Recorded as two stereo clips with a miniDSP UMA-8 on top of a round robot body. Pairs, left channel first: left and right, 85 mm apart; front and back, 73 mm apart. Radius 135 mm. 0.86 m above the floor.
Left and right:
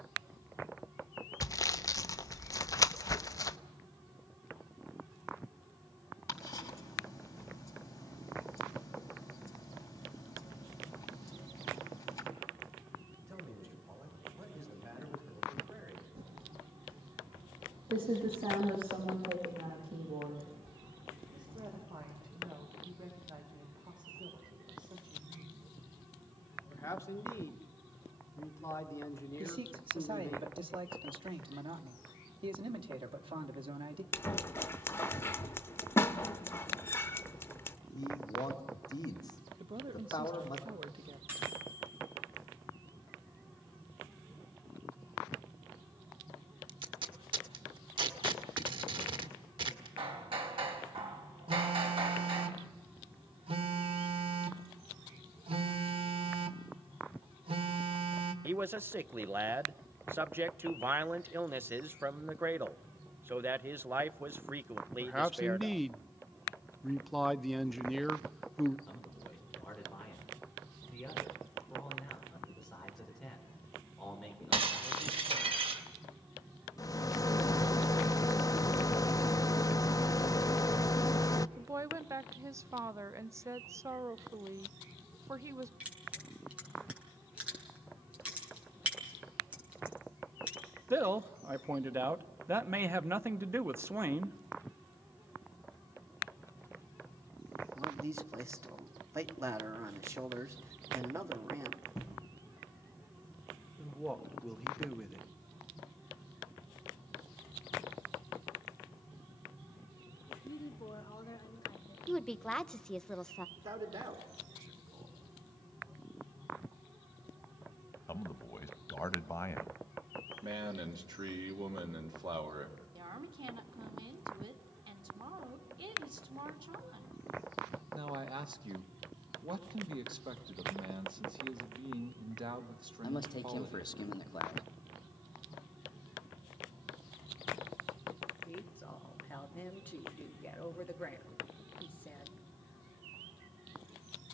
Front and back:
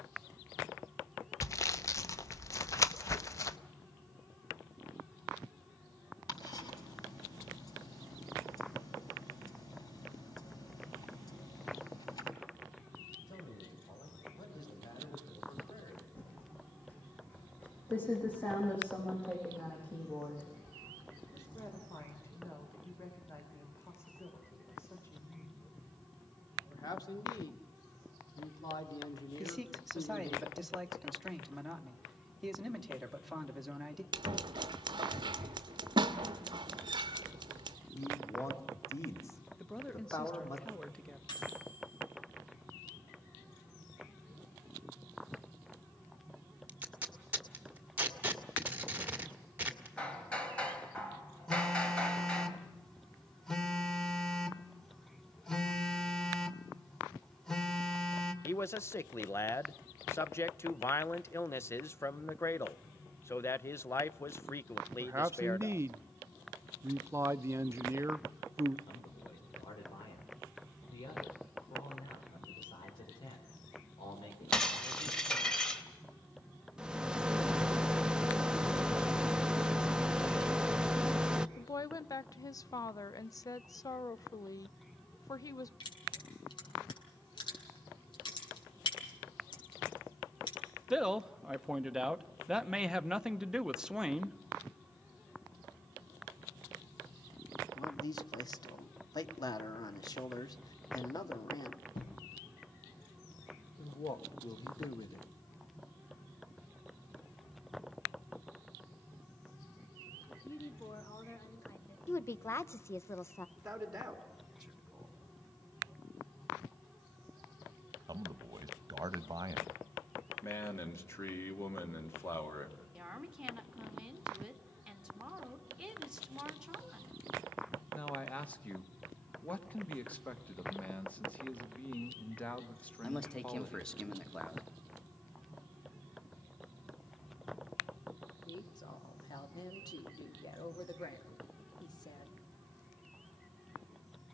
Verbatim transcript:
This is the sound of someone typing on a keyboard. It's gratifying to know you recognize the impossibility of such a union. Perhaps indeed, replied the engineer. He seeks society but dislikes constraint and monotony. He is an imitator but fond of his own ideas. We want deeds. The brother and sister must power together. He was a sickly lad, subject to violent illnesses from the cradle, so that his life was frequently Perhaps despaired indeed, of. replied the engineer, who... Some of the boys regarded by him, the others crawling out under the sides of the tent, all making a The boy went back to his father and said sorrowfully, for he was... Still, I pointed out, that may have nothing to do with Swain. One of these placed a light ladder on his shoulders and another ramp. And what will he do with it? For all their unkindness, he would be glad to see his little son. Without a doubt, answered Cole. Some of the boys darted by him. Man and tree, woman and flower. The army cannot come into it, and tomorrow it is to march on. Now I ask you, what can be expected of man since he is a being endowed with strange I must take qualities? Him for a skim in the cloud. We'd all help him to get over the ground, he said.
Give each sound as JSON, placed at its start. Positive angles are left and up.
{"t": 1.4, "sound": "sawing", "azimuth_deg": 45, "distance_m": 0.9}
{"t": 6.3, "sound": "ticking", "azimuth_deg": 35, "distance_m": 5.0}
{"t": 13.3, "sound": "a man speaking", "azimuth_deg": -30, "distance_m": 5.0}
{"t": 16.1, "sound": "typing on a keyboard", "azimuth_deg": -70, "distance_m": 8.0}
{"t": 21.3, "sound": "a woman speaking", "azimuth_deg": -55, "distance_m": 4.5}
{"t": 26.7, "sound": "a man speaking", "azimuth_deg": 30, "distance_m": 2.5}
{"t": 29.4, "sound": "a man speaking", "azimuth_deg": -95, "distance_m": 2.0}
{"t": 34.1, "sound": "scissors", "azimuth_deg": 155, "distance_m": 0.7}
{"t": 37.9, "sound": "a man speaking", "azimuth_deg": 50, "distance_m": 2.0}
{"t": 39.6, "sound": "a woman speaking", "azimuth_deg": -80, "distance_m": 1.2}
{"t": 41.3, "sound": "a microwave", "azimuth_deg": -20, "distance_m": 5.5}
{"t": 46.7, "sound": "tape being pulled", "azimuth_deg": -115, "distance_m": 1.7}
{"t": 50.0, "sound": "hammering", "azimuth_deg": -75, "distance_m": 3.5}
{"t": 51.5, "sound": "a phone buzzing", "azimuth_deg": -85, "distance_m": 1.5}
{"t": 58.4, "sound": "a man speaking", "azimuth_deg": -40, "distance_m": 0.7}
{"t": 65.0, "sound": "a man speaking", "azimuth_deg": -175, "distance_m": 0.7}
{"t": 68.9, "sound": "a man speaking", "azimuth_deg": 5, "distance_m": 3.0}
{"t": 74.5, "sound": "breaking glass", "azimuth_deg": -85, "distance_m": 2.5}
{"t": 76.8, "sound": "a rattle", "azimuth_deg": 105, "distance_m": 0.8}
{"t": 81.6, "sound": "a woman speaking", "azimuth_deg": -40, "distance_m": 0.7}
{"t": 85.8, "sound": "crushing", "azimuth_deg": -15, "distance_m": 7.5}
{"t": 90.9, "sound": "a man speaking", "azimuth_deg": -110, "distance_m": 1.0}
{"t": 97.8, "sound": "a man speaking", "azimuth_deg": -35, "distance_m": 1.8}
{"t": 102.0, "sound": "an explosion", "azimuth_deg": -5, "distance_m": 9.0}
{"t": 103.8, "sound": "a man speaking", "azimuth_deg": -5, "distance_m": 1.8}
{"t": 110.3, "sound": "a woman speaking", "azimuth_deg": 50, "distance_m": 2.5}
{"t": 112.1, "sound": "a woman speaking", "azimuth_deg": 10, "distance_m": 0.9}
{"t": 113.6, "sound": "a man speaking", "azimuth_deg": -105, "distance_m": 2.5}
{"t": 118.1, "sound": "a man speaking", "azimuth_deg": 150, "distance_m": 0.9}
{"t": 120.4, "sound": "a man speaking", "azimuth_deg": -55, "distance_m": 2.5}
{"t": 122.9, "sound": "a woman speaking", "azimuth_deg": -105, "distance_m": 2.5}
{"t": 127.9, "sound": "a man speaking", "azimuth_deg": -70, "distance_m": 1.7}
{"t": 133.0, "sound": "a man speaking", "azimuth_deg": 75, "distance_m": 1.6}
{"t": 138.4, "sound": "a woman speaking", "azimuth_deg": 20, "distance_m": 2.5}